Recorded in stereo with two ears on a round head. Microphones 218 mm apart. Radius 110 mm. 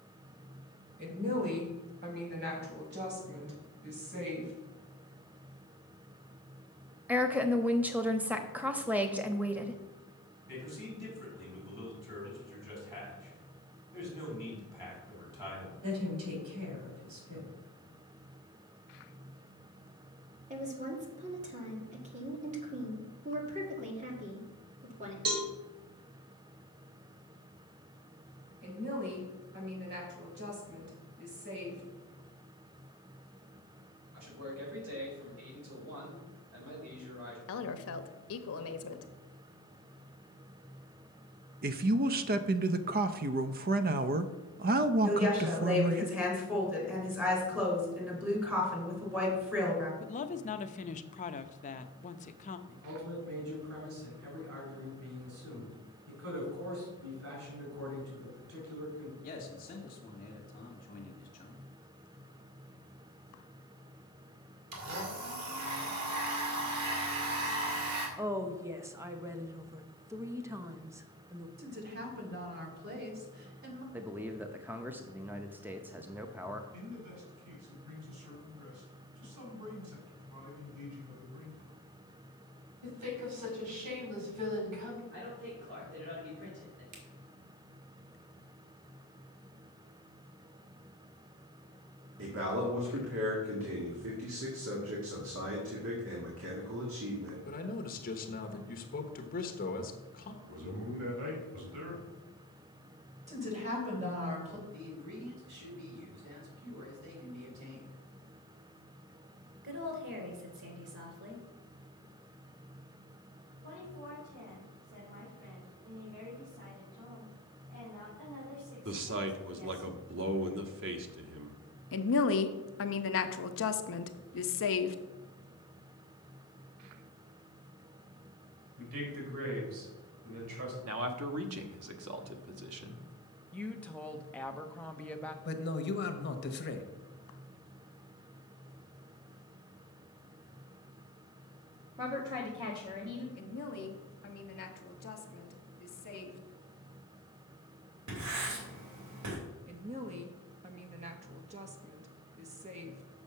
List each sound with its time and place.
1.0 s a woman speaking: 35° right (ahead or behind), 3 m; by 4.5 s 55° right (ahead or behind), 5 m
7.1 s a woman speaking: 5° right (ahead or behind), 0.8 m
10.5 s a man speaking: 15° right (ahead or behind), 5 m
15.8 s a woman speaking: 85° right, 4.5 m
20.5 s a woman speaking: 30° right (ahead or behind), 1.8 m
25.2 s a cowbell: 70° right (ahead or behind), 1.9 m
28.6 s a woman speaking: 50° right (ahead or behind), 4 m
34.1 s a man speaking: 70° right (ahead or behind), 4 m
37.5 s a woman speaking: 60° left (ahead or behind), 0.9 m
41.6 s a man speaking: 40° right (ahead or behind), 0.5 m
45.0 s a woman speaking: 10° right (ahead or behind), 4.5 m
50.0 s a woman speaking: 30° left (ahead or behind), 0.5 m
52.7 s a man speaking: 60° right (ahead or behind), 5 m
59.2 s a man speaking: 30° left (ahead or behind), 1.7 m
64.7 s a blender: 65° right (ahead or behind), 2 m
68.2 s a woman speaking: 10° right (ahead or behind), 0.8 m
71.6 s a woman speaking: 40° right (ahead or behind), 2 m
73.9 s a man speaking: 10° right (ahead or behind), 0.6 m
76.7 s a man speaking: 80° right, 4.5 m
82.8 s a woman speaking: 75° right (ahead or behind), 5 m
85.1 s a man speaking: 50° right (ahead or behind), 3 m
86.9 s a finger snap: 75° right (ahead or behind), 2 m
92.2 s a man speaking: 60° right (ahead or behind), 1.8 m
97.5 s a man speaking: 35° left (ahead or behind), 1.1 m
100.4 s a man speaking: 60° right (ahead or behind), 3.5 m
103.3 s a woman speaking: 30° right (ahead or behind), 4 m
104.7 s a man speaking: 80° right, 4.5 m
109.6 s a woman speaking: 50° right (ahead or behind), 2.5 m
113.6 s a woman speaking: 70° right (ahead or behind), 4 m
118.8 s a man speaking: 50° right (ahead or behind), 1.1 m
121.9 s a woman speaking: 55° left (ahead or behind), 0.8 m
128.8 s a man speaking: 70° right (ahead or behind), 5 m
130.8 s a man speaking: 65° right (ahead or behind), 1.2 m
133.5 s a woman speaking: 5° left (ahead or behind), 0.8 m
135.4 s a man speaking: 45° left (ahead or behind), 1.0 m
142.0 s a woman speaking: 20° right (ahead or behind), 1.3 m
143.3 s a woman speaking: 40° left (ahead or behind), 1.5 m
148.1 s writing: 85° right, 2.5 m
149.7 s a woman speaking: 30° right (ahead or behind), 0.9 m